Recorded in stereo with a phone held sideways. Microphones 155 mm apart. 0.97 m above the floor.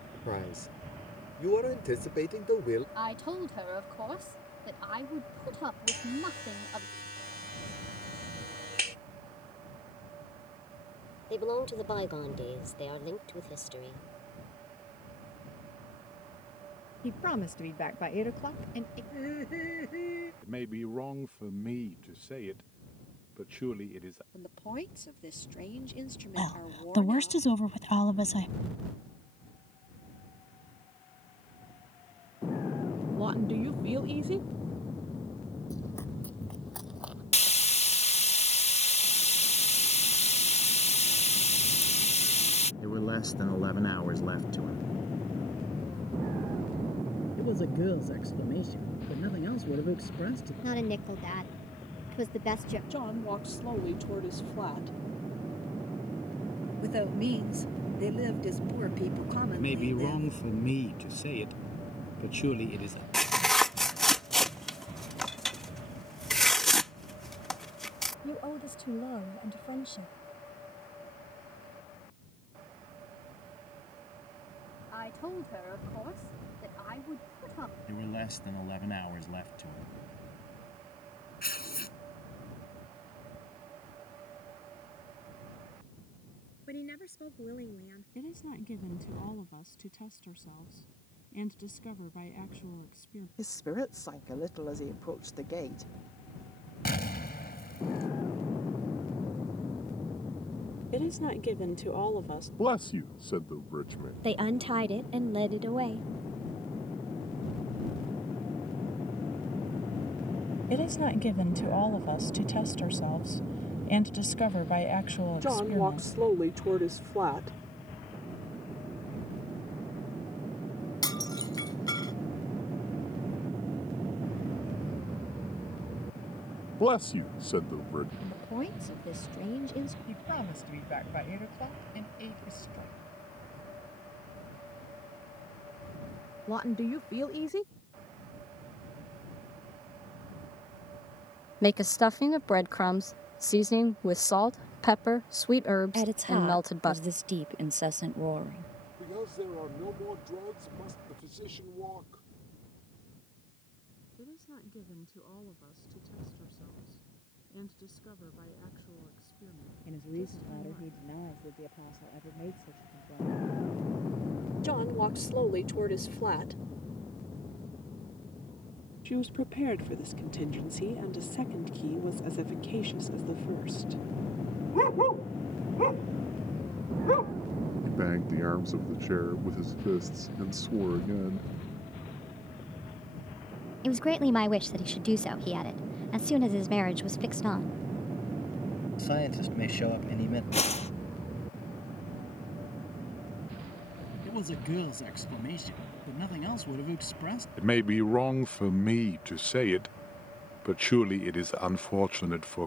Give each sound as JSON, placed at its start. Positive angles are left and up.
{"t": 0.2, "sound": "a man speaking", "side_deg": 70}
{"t": 3.0, "sound": "a woman speaking", "side_deg": -30}
{"t": 5.9, "sound": "a buzzer", "side_deg": -75}
{"t": 11.3, "sound": "a woman speaking", "side_deg": 40}
{"t": 17.0, "sound": "a woman speaking", "side_deg": 55}
{"t": 19.1, "sound": "laughter", "side_deg": 70}
{"t": 20.4, "sound": "a man speaking", "side_deg": -10}
{"t": 24.3, "sound": "a woman speaking", "side_deg": 55}
{"t": 26.4, "sound": "a woman speaking", "side_deg": 45}
{"t": 33.2, "sound": "a woman speaking", "side_deg": -35}
{"t": 35.7, "sound": "running footsteps", "side_deg": 25}
{"t": 37.3, "sound": "frying", "side_deg": 45}
{"t": 42.8, "sound": "a man speaking", "side_deg": 25}
{"t": 47.4, "sound": "a man speaking", "side_deg": 90}
{"t": 50.6, "sound": "a woman speaking", "side_deg": 55}
{"t": 52.9, "sound": "a woman speaking", "side_deg": 40}
{"t": 56.8, "sound": "a woman speaking", "side_deg": -75}
{"t": 59.5, "sound": "a man speaking", "side_deg": 50}
{"t": 63.1, "sound": "tearing paper", "side_deg": 5}
{"t": 68.2, "sound": "a woman speaking", "side_deg": 35}
{"t": 74.9, "sound": "a woman speaking", "side_deg": 20}
{"t": 77.9, "sound": "a man speaking", "side_deg": 75}
{"t": 81.4, "sound": "tearing paper", "side_deg": 75}
{"t": 86.7, "sound": "a woman speaking", "side_deg": 85}
{"t": 88.2, "sound": "a woman speaking", "side_deg": 60}
{"t": 93.4, "sound": "a woman speaking", "side_deg": 20}
{"t": 96.8, "sound": "an explosion", "side_deg": 85}
{"t": 100.9, "sound": "a woman speaking", "side_deg": 55}
{"t": 102.6, "sound": "a man speaking", "side_deg": 30}
{"t": 104.2, "sound": "a woman speaking", "side_deg": -35}
{"t": 110.7, "sound": "a woman speaking", "side_deg": 55}
{"t": 115.4, "sound": "a woman speaking", "side_deg": -20}
{"t": 121.0, "sound": "dishes clattering", "side_deg": 25}
{"t": 126.8, "sound": "a man speaking", "side_deg": 35}
{"t": 128.2, "sound": "a woman speaking", "side_deg": 50}
{"t": 130.1, "sound": "a woman speaking", "side_deg": 65}
{"t": 136.5, "sound": "a woman speaking", "side_deg": 20}
{"t": 141.6, "sound": "a woman speaking", "side_deg": 20}
{"t": 145.9, "sound": "a woman speaking", "side_deg": -50}
{"t": 149.0, "sound": "a man speaking", "side_deg": -40}
{"t": 154.2, "sound": "a woman speaking", "side_deg": 25}
{"t": 159.8, "sound": "a woman speaking", "side_deg": 70}
{"t": 164.6, "sound": "a woman speaking", "side_deg": 75}
{"t": 169.1, "sound": "a woman speaking", "side_deg": 60}
{"t": 174.8, "sound": "a dog barking", "side_deg": 50}
{"t": 177.8, "sound": "a man speaking", "side_deg": -20}
{"t": 183.8, "sound": "a woman speaking", "side_deg": 5}
{"t": 189.0, "sound": "a man speaking", "side_deg": 75}
{"t": 190.5, "sound": "a whoosh", "side_deg": 45}
{"t": 194.2, "sound": "a man speaking", "side_deg": 70}
{"t": 197.6, "sound": "a man speaking", "side_deg": 10}